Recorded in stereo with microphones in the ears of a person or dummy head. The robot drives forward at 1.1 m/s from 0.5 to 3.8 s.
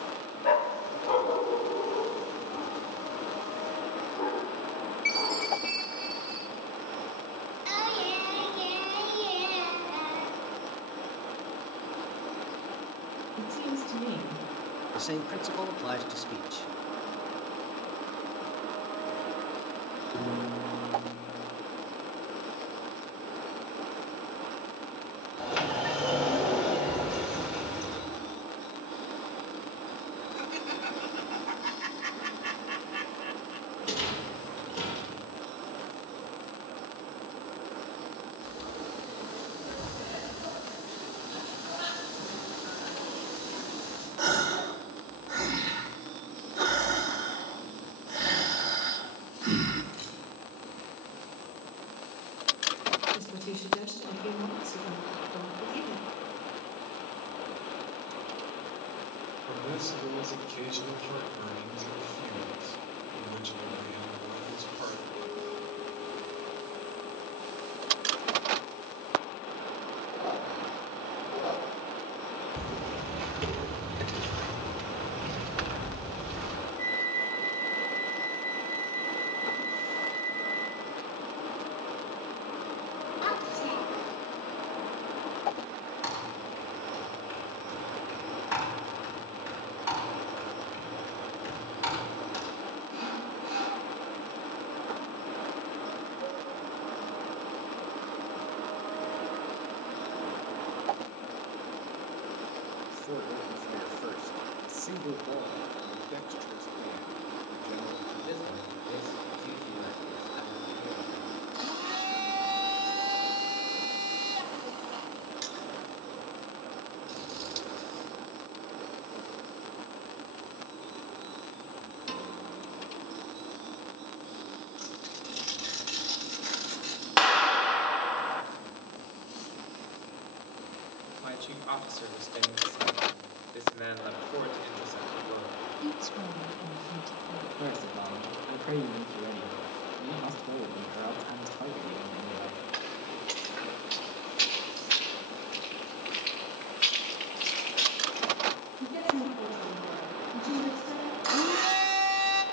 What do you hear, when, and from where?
0.4 s a dog barking: 60° left (ahead or behind), 2 m; by 5.4 s 20° left (ahead or behind), 5 m
5.0 s a chime: 5° right (ahead or behind), 3 m
7.7 s singing: 40° right (ahead or behind), 3 m
13.4 s a woman speaking: 15° right (ahead or behind), 4 m
14.9 s a man speaking: centre (ahead or behind), 0.9 m
20.1 s a piano: 5° left (ahead or behind), 9.5 m
25.4 s a sliding door: 5° right (ahead or behind), 2 m
30.3 s laughter: 60° right (ahead or behind), 1.9 m
33.8 s a rattle: 40° right (ahead or behind), 9.5 m
38.4 s frying: 30° right (ahead or behind), 7 m
44.2 s a gasp: 50° right (ahead or behind), 1.0 m
49.9 s a camera shutter: 40° left (ahead or behind), 6.5 m
53.1 s a woman speaking: 20° left (ahead or behind), 3 m
59.5 s a man speaking: 35° right (ahead or behind), 3 m
65.1 s a bell: 5° right (ahead or behind), 1.1 m
70.1 s a squeak: centre (ahead or behind), 2.5 m
72.6 s footsteps: 60° right (ahead or behind), 4.5 m; by 76.6 s 70° right (ahead or behind), 7.5 m
76.8 s a flute: 55° right (ahead or behind), 2 m
83.2 s a child speaking: 35° left (ahead or behind), 1.0 m
86.0 s typing on a keyboard: 10° right (ahead or behind), 9.5 m
92.9 s sawing: 60° right (ahead or behind), 9.5 m
96.2 s a cowbell: centre (ahead or behind), 9.5 m
102.9 s a man speaking: 60° right (ahead or behind), 1.2 m
108.1 s a man speaking: 25° left (ahead or behind), 5.5 m
111.5 s a blender: 25° right (ahead or behind), 0.6 m
115.4 s crushing: 60° right (ahead or behind), 3.5 m
117.1 s scissors: 45° right (ahead or behind), 4.5 m
122.1 s a piano: 25° right (ahead or behind), 1.4 m
124.8 s tearing paper: 40° right (ahead or behind), 1.6 m
127.2 s a clap: centre (ahead or behind), 1.4 m
131.2 s a man speaking: 70° right (ahead or behind), 2 m
135.8 s a woman speaking: 25° right (ahead or behind), 1.2 m
137.6 s a man speaking: 45° right (ahead or behind), 1.2 m
142.7 s footsteps: 50° right (ahead or behind), 4.5 m; by 148.3 s 40° right (ahead or behind), 5.5 m
148.8 s a woman speaking: 65° right (ahead or behind), 7.5 m
151.2 s a blender: 80° right, 1.4 m